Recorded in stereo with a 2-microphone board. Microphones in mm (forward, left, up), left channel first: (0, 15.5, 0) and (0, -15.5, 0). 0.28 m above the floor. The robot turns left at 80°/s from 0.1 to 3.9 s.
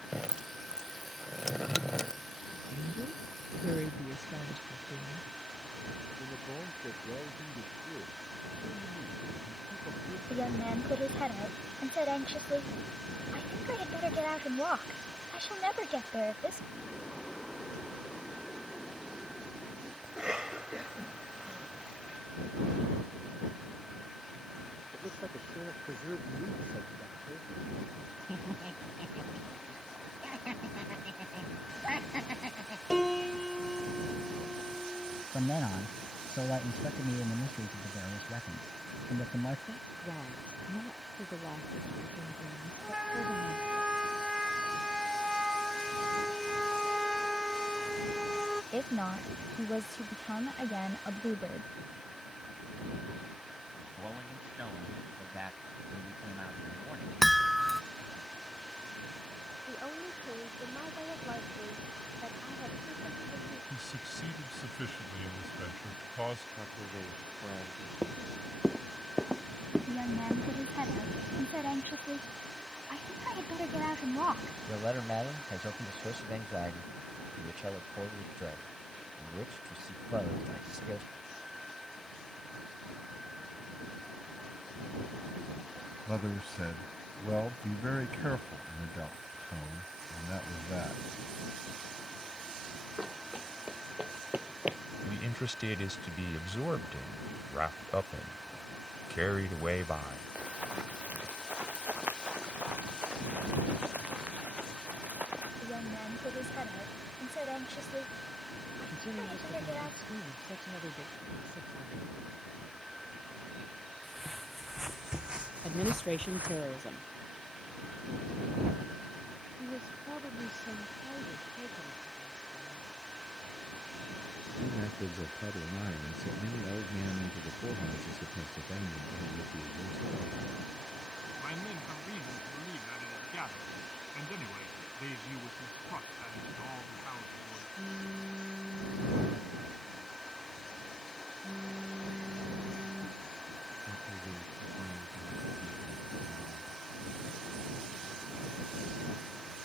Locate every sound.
0.1 s dripping: 25° right (ahead or behind); by 2.2 s 25° left (ahead or behind)
2.5 s a woman speaking: 80° right; by 5.3 s 170° left
6.2 s a man speaking: 75° left (ahead or behind)
10.3 s a woman speaking: 35° right (ahead or behind)
16.8 s an explosion: 10° left (ahead or behind)
20.0 s a cough: 25° right (ahead or behind)
24.9 s a man speaking: 60° right (ahead or behind)
28.3 s laughter: 35° right (ahead or behind)
32.9 s a piano: 5° left (ahead or behind)
35.3 s a man speaking: 45° left (ahead or behind)
39.7 s a woman speaking: 55° left (ahead or behind)
42.8 s a siren: 40° right (ahead or behind); by 48.6 s 5° right (ahead or behind)
48.7 s a woman speaking: 20° left (ahead or behind)
53.7 s a man speaking: 40° right (ahead or behind)
57.2 s a chime: centre (ahead or behind)
59.7 s a woman speaking: 80° right
63.7 s a man speaking: centre (ahead or behind)
66.6 s a man speaking: 70° right (ahead or behind)
68.0 s footsteps: 80° right; by 70.4 s 5° left (ahead or behind)
69.9 s a woman speaking: 55° right (ahead or behind)
74.7 s a man speaking: 20° right (ahead or behind)
86.1 s a man speaking: 5° left (ahead or behind)
93.0 s running footsteps: 55° right (ahead or behind)
95.0 s a man speaking: 10° right (ahead or behind)
100.3 s running footsteps: 60° right (ahead or behind); by 105.5 s 70° right (ahead or behind)
105.6 s a woman speaking: 10° left (ahead or behind)
108.9 s a man speaking: 30° right (ahead or behind)
114.0 s footsteps: 5° left (ahead or behind); by 116.6 s 80° right
115.6 s a woman speaking: 5° left (ahead or behind)
119.6 s a woman speaking: 30° right (ahead or behind)
124.6 s a man speaking: 10° right (ahead or behind)
131.4 s a man speaking: 60° left (ahead or behind)
137.8 s a phone buzzing: 50° right (ahead or behind)
143.9 s a man speaking: 55° right (ahead or behind)